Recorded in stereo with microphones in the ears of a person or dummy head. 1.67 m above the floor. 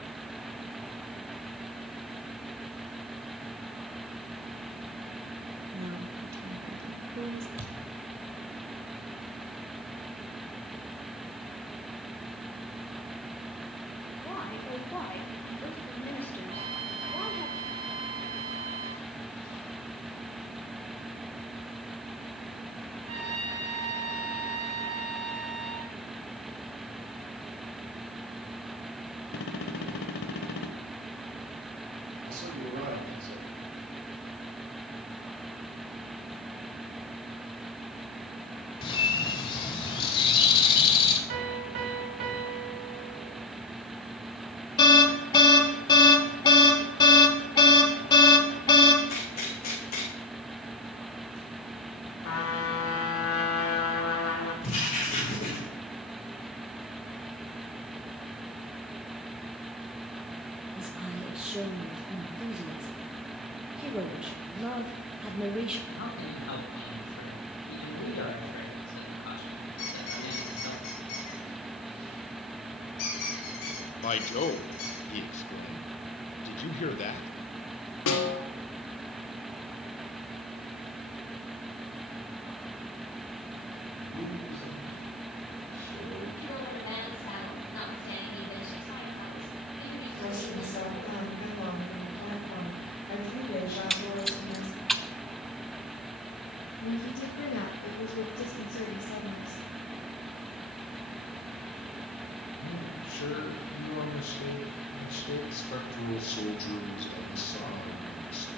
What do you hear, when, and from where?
5.7 s a woman speaking: 20° right (ahead or behind), 0.8 m
7.6 s a thud: 25° right (ahead or behind), 1.6 m
14.2 s a woman speaking: 5° left (ahead or behind), 1.8 m
16.5 s a trumpet: 30° right (ahead or behind), 1.0 m
23.1 s a trumpet: 40° right (ahead or behind), 4.5 m
29.3 s a gunshot: 60° left (ahead or behind), 1.2 m
32.2 s a man speaking: 50° right (ahead or behind), 6 m
38.8 s a bird: 30° left (ahead or behind), 1.8 m
41.3 s a piano: 45° right (ahead or behind), 2.5 m
44.8 s an alarm: 25° left (ahead or behind), 1.7 m
49.1 s a gunshot: 45° left (ahead or behind), 3 m
52.2 s a trumpet: 75° left (ahead or behind), 3 m
54.6 s writing: 40° left (ahead or behind), 7.5 m
60.8 s a woman speaking: 5° right (ahead or behind), 1.4 m
65.9 s a man speaking: 75° left (ahead or behind), 3 m
69.8 s a squeak: 55° left (ahead or behind), 4 m
74.0 s a man speaking: 35° left (ahead or behind), 1.1 m
78.1 s a snare drum: 75° left (ahead or behind), 1.8 m
84.0 s a man speaking: 15° left (ahead or behind), 5.5 m
86.4 s a woman speaking: 25° left (ahead or behind), 6 m
90.2 s a woman speaking: 20° left (ahead or behind), 7 m
93.7 s a splash: 5° right (ahead or behind), 0.7 m
96.8 s a woman speaking: 65° left (ahead or behind), 2 m
102.6 s a man speaking: 65° left (ahead or behind), 2 m
105.5 s a man speaking: 30° left (ahead or behind), 4.5 m